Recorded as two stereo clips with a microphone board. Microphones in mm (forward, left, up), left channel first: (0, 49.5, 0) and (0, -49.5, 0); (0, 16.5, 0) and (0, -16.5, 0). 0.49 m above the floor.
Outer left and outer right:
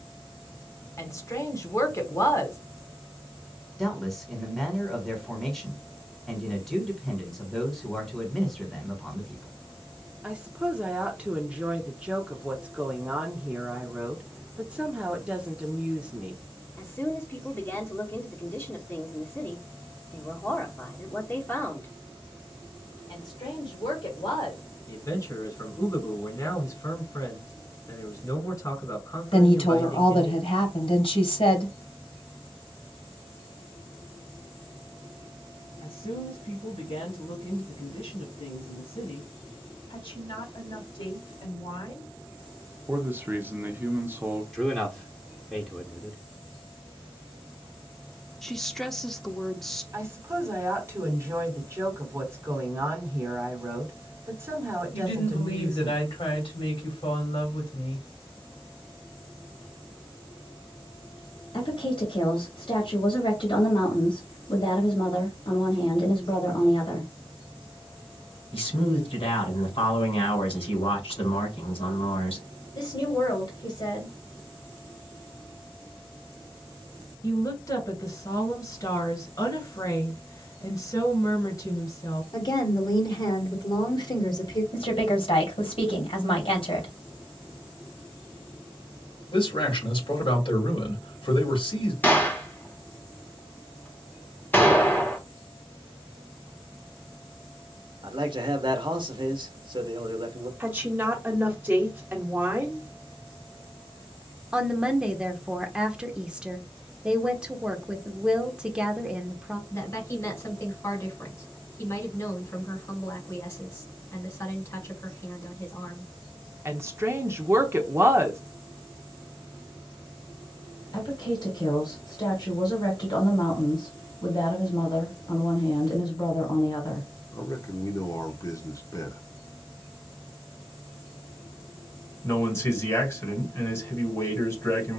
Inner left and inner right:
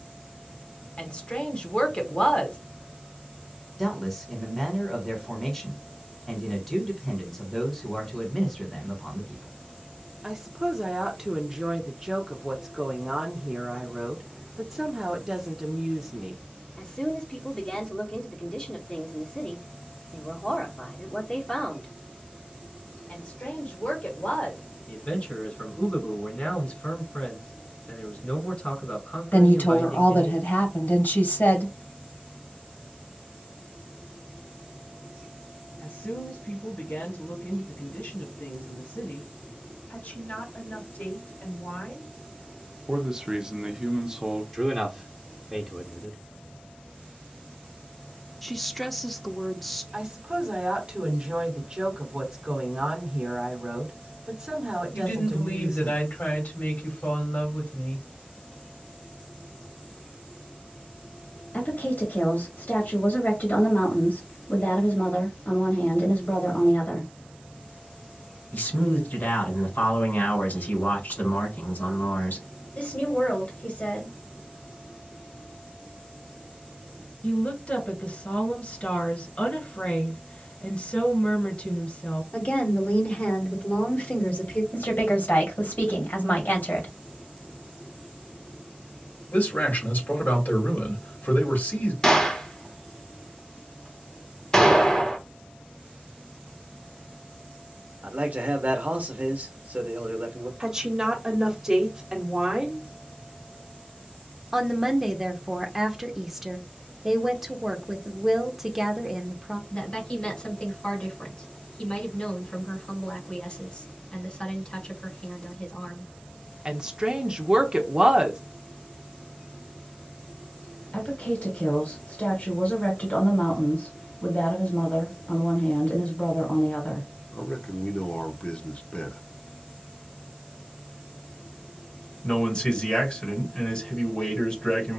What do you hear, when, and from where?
1.0 s a woman speaking: 30° left (ahead or behind), 1.2 m
3.8 s a man speaking: 5° left (ahead or behind), 1.6 m
10.2 s a woman speaking: 10° right (ahead or behind), 0.8 m
16.8 s a woman speaking: 20° left (ahead or behind), 1.2 m
23.1 s a woman speaking: 50° left (ahead or behind), 2.0 m
24.9 s a man speaking: 35° left (ahead or behind), 2.5 m
29.3 s a woman speaking: 70° left (ahead or behind), 1.9 m
35.8 s a woman speaking: 75° left (ahead or behind), 3 m
39.9 s a woman speaking: 60° left (ahead or behind), 3 m
42.9 s a man speaking: 20° right (ahead or behind), 0.9 m
44.5 s a man speaking: centre (ahead or behind), 0.9 m
48.4 s a woman speaking: 5° left (ahead or behind), 0.7 m
49.9 s a woman speaking: 25° right (ahead or behind), 1.6 m
54.9 s a woman speaking: 60° left (ahead or behind), 3 m
61.5 s a woman speaking: 60° left (ahead or behind), 2 m
68.5 s a man speaking: 65° left (ahead or behind), 3.5 m
72.8 s a woman speaking: 50° left (ahead or behind), 1.5 m
77.2 s a woman speaking: 35° left (ahead or behind), 2.5 m
82.3 s a woman speaking: 45° left (ahead or behind), 1.8 m
84.7 s a woman speaking: 65° left (ahead or behind), 2.5 m
89.3 s a man speaking: 60° left (ahead or behind), 2 m
92.0 s a gunshot: 20° left (ahead or behind), 1.3 m
98.0 s a man speaking: 50° right (ahead or behind), 1.0 m
100.6 s a woman speaking: 15° right (ahead or behind), 1.4 m
104.5 s a woman speaking: 10° right (ahead or behind), 1.1 m
109.7 s a woman speaking: 30° left (ahead or behind), 2.5 m
116.7 s a woman speaking: 25° right (ahead or behind), 0.8 m
120.9 s a woman speaking: 50° left (ahead or behind), 1.3 m
127.3 s a man speaking: 35° left (ahead or behind), 0.8 m
132.2 s a man speaking: 30° left (ahead or behind), 2 m